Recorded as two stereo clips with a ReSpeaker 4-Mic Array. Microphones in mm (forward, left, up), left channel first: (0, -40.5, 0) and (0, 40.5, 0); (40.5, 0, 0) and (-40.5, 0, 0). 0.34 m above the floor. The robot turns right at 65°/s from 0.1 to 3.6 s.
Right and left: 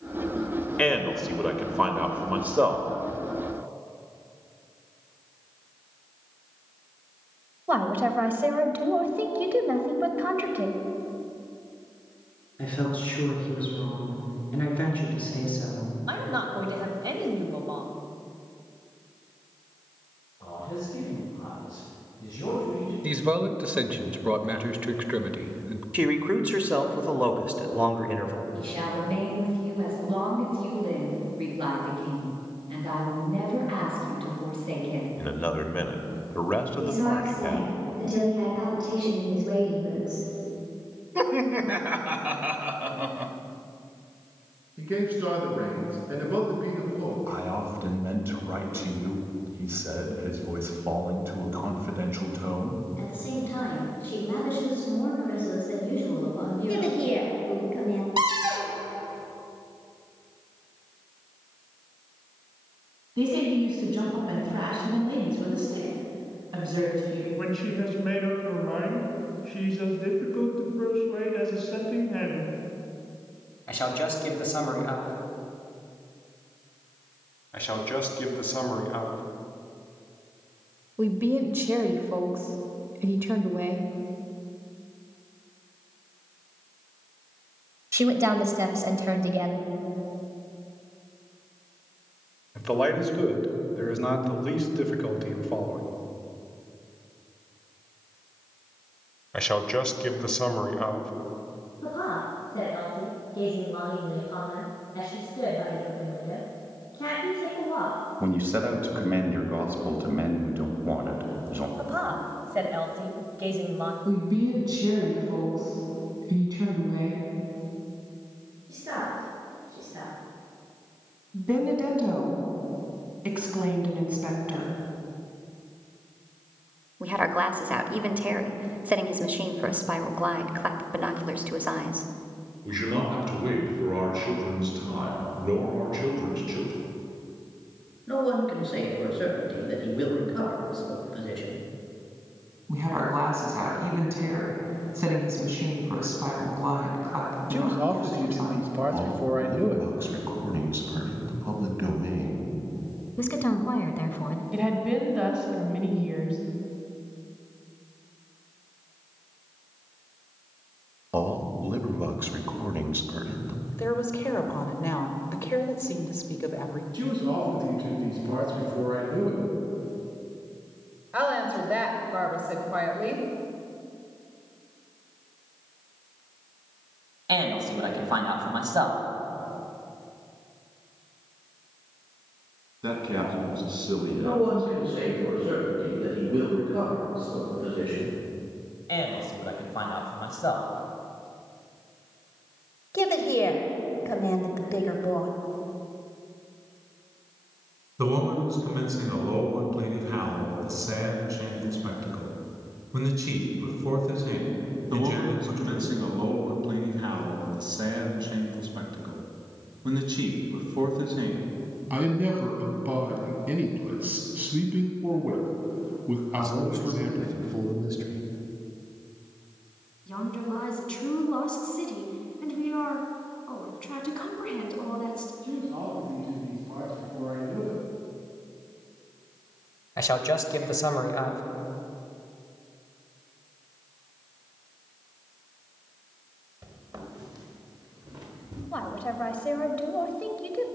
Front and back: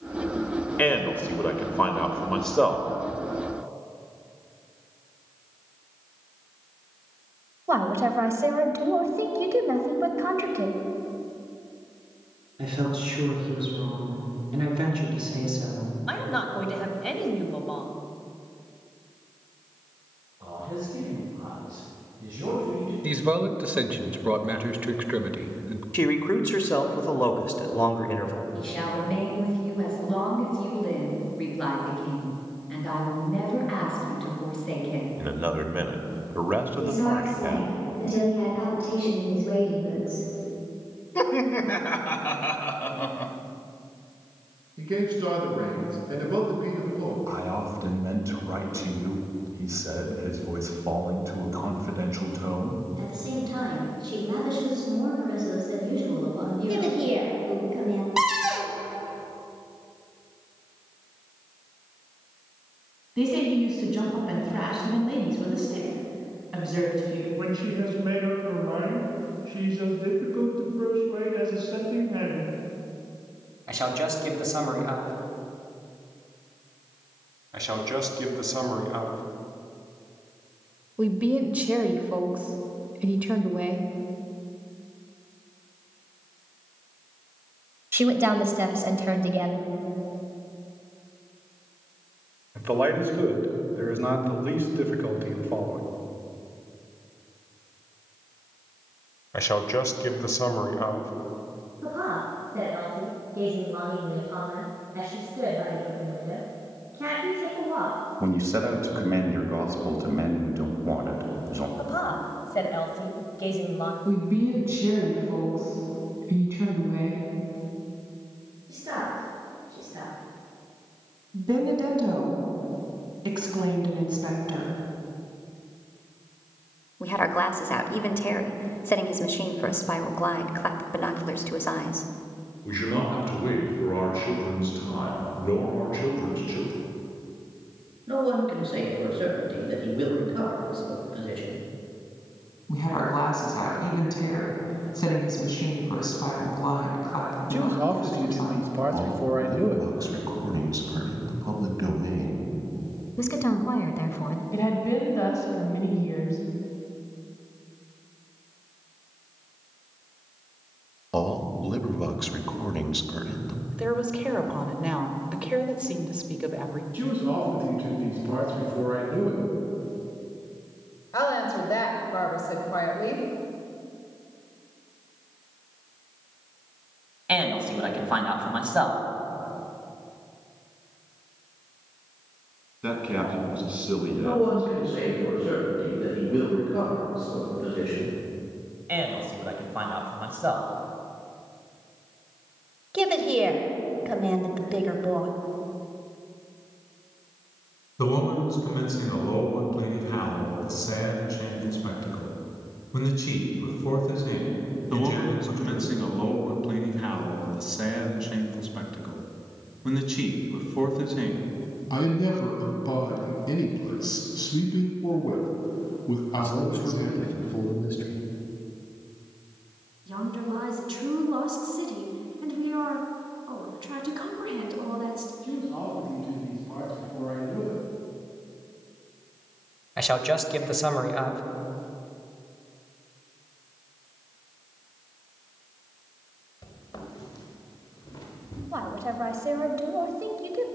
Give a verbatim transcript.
And I'll see what I can find out for myself. Why, whatever I say or do or think, you do nothing but contradict. I felt sure he was wrong, and I ventured to say so. I am not going to have any new mama. These violent dissensions brought matters to extremity, and She recruits herself with a locust at longer interval. "It shall remain with you as long as you live," replied the king, "and I will never ask you to forsake him." In another minute, the rest of the Snark party had sank until he had palpitation in his wading boots. He gave Star the reins, and above the beat of hoofs, I often meant to write to you, he said, his voice falling to a confidential tone. At the same time, she lavishes more caresses than usual upon Give it here, who command. They say he used to jump up and thrash even ladies with a stick. Observed few. When she has made up her mind, she's as difficult to persuade as a setting hen. I shall just give the summary of. I shall just give the summary of. We bean't charity, folks. And he turned away. She went down the steps and turned again. If the light is good, there is not the least difficulty in following. I shall just give the summary of. Papa, said Elsie, gazing longingly upon them as she stood by the open window, can't we take a walk? When you set out to commend your gospel to men who don't want it, Jean. Papa, said Elsie, gazing longingly. We bean't charity, folks. And he turned away. She stopped. She stopped. Benedetto, exclaimed an inspector. We had our glasses out, even Terry, setting his machine for a spiral glide, clapped binoculars to his eyes. We shall not have to wait for our children's time, nor our children's children. No one can say for a certainty that he will recover his old position. We had our glasses out, even Terry, setting his machine for a spiral glide, clapped. She was off with you to these parts All before I knew it. Locke's recordings are in the public domain. Mousqueton inquired, therefore. It had been thus for many years. All LibriVox recordings are in the. There was care upon it now, a care that seemed to speak of apprehension. She was off with you to these parts before I knew it. I'll answer that, Barbara said quietly. And I'll see what I can find out for myself. That captain was a silly. No one can say for a certainty that he will recover his old position. And I'll see what I can find out for myself. Give it here, commanded the bigger boy. The woman was commencing a low and plaintive howl at the sad and shameful spectacle, when the chief put forth his hand. The woman was commencing a low and plaintive howl at the sad and shameful spectacle, when the chief put forth his hand. I never abide in any place, sleeping or well, without his lips were moving and full of mystery. Yonder lies a true lost city, and we are, oh, trying to comprehend all that's. She was off with you to these parts before I knew it. I shall just give the summary of. Why, whatever I say or do or think, you do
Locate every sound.
0.8 s a man speaking: 35° right, 0.9 m; by 2.9 s 100° left, 0.9 m
7.7 s a woman speaking: 145° left, 1.5 m
12.6 s a woman speaking: 160° right, 4.5 m
16.1 s a woman speaking: 85° left, 2.0 m
20.4 s a man speaking: 145° right, 5 m
23.0 s a man speaking: 135° left, 0.9 m
25.9 s a man speaking: 40° left, 1.0 m
28.5 s a woman speaking: 85° left, 5.5 m
35.2 s a man speaking: 145° right, 1.0 m
36.8 s a woman speaking: 60° left, 4.5 m
41.1 s laughter: 45° left, 1.2 m
44.8 s a man speaking: 155° left, 3.5 m
47.3 s a man speaking: 140° left, 2 m
53.0 s a woman speaking: 155° right, 3.5 m
56.7 s a woman speaking: 170° right, 5 m
58.2 s a cupboard door: 100° left, 1.2 m
63.2 s a woman speaking: 100° left, 2.5 m
67.4 s a woman speaking: 175° right, 2 m
73.7 s a man speaking: 150° right, 1.6 m
77.5 s a man speaking: 155° right, 1.8 m
81.0 s a woman speaking: 125° left, 0.9 m
87.9 s a woman speaking: 130° left, 1.4 m
92.5 s a man speaking: 175° right, 1.5 m
99.3 s a man speaking: 15° right, 1.0 m
101.8 s a woman speaking: 130° right, 3.5 m
108.2 s a man speaking: 145° left, 1.6 m
111.8 s a woman speaking: 35° left, 2 m
114.0 s a woman speaking: 125° left, 2.5 m
118.7 s a woman speaking: 140° left, 5.5 m
121.3 s a woman speaking: 160° left, 3 m
127.0 s a woman speaking: 35° left, 0.9 m
132.7 s a man speaking: 60° left, 4.5 m
138.1 s a man speaking: 175° right, 5 m
142.7 s a woman speaking: 35° left, 3 m
147.5 s a man speaking: 140° left, 1.1 m
148.9 s a man speaking: 145° left, 2.5 m
153.2 s a woman speaking: 40° right, 1.1 m
154.5 s a woman speaking: 20° left, 1.8 m
161.1 s a man speaking: 90° left, 1.2 m
163.7 s a woman speaking: 115° right, 1.2 m
166.9 s a man speaking: 115° left, 4.5 m
171.1 s a woman speaking: 25° left, 1.3 m
177.3 s a man speaking: 105° left, 1.9 m
182.8 s a man speaking: 105° left, 3 m
184.2 s a man speaking: 95° left, 4.5 m
188.9 s a man speaking: 120° right, 1.4 m
192.9 s a woman speaking: 115° right, 1.7 m
198.0 s a man speaking: 45° left, 2.5 m
204.9 s a man speaking: 100° left, 2.5 m
211.9 s a man speaking: 25° left, 3 m
216.4 s a man speaking: 60° left, 2 m
220.1 s a woman speaking: 170° right, 3 m
225.4 s a man speaking: 80° left, 2.5 m
230.0 s a man speaking: 90° right, 1.1 m
236.6 s footsteps: 45° left, 3 m; by 238.6 s 55° left, 4 m
238.7 s a woman speaking: 155° right, 1.4 m